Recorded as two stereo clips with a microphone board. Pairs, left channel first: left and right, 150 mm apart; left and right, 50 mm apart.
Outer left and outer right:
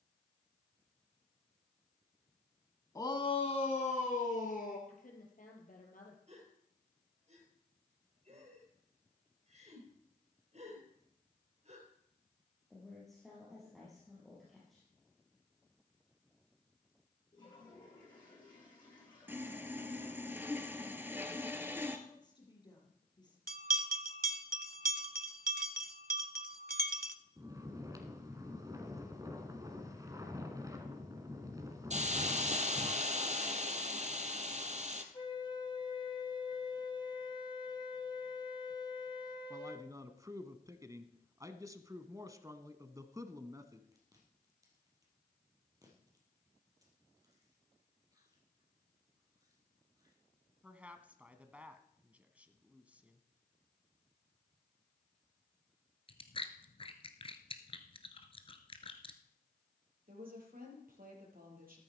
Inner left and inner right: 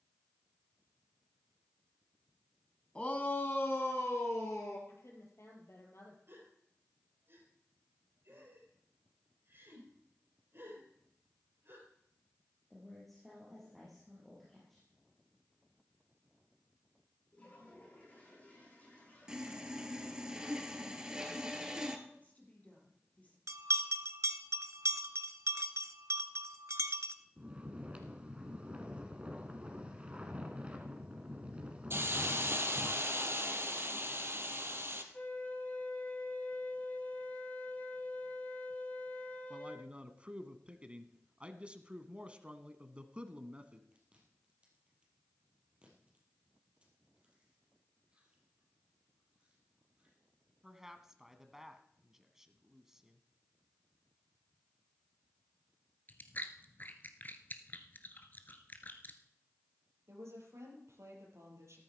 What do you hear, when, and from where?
3.0 s a shout: 25° left (ahead or behind), 1.1 m; by 4.8 s 70° left (ahead or behind), 2.5 m
4.9 s a woman speaking: 65° left (ahead or behind), 4 m
6.3 s a gasp: 50° right (ahead or behind), 4.5 m
12.7 s a woman speaking: centre (ahead or behind), 4.5 m
17.3 s a toilet flushing: 30° left (ahead or behind), 7.5 m
19.3 s sawing: 15° right (ahead or behind), 1.5 m
22.1 s a woman speaking: 30° left (ahead or behind), 5 m
23.5 s a bell: 70° right (ahead or behind), 0.7 m
27.4 s snoring: 25° right (ahead or behind), 1.7 m
31.9 s a hiss: 50° right (ahead or behind), 1.4 m
35.1 s a flute: 30° left (ahead or behind), 1.8 m
39.5 s a man speaking: 25° right (ahead or behind), 1.1 m
43.9 s chewing: 25° right (ahead or behind), 4.5 m
50.6 s a woman speaking: 10° right (ahead or behind), 1.2 m
56.1 s chewing: 40° left (ahead or behind), 1.3 m
60.1 s a woman speaking: 75° right (ahead or behind), 5 m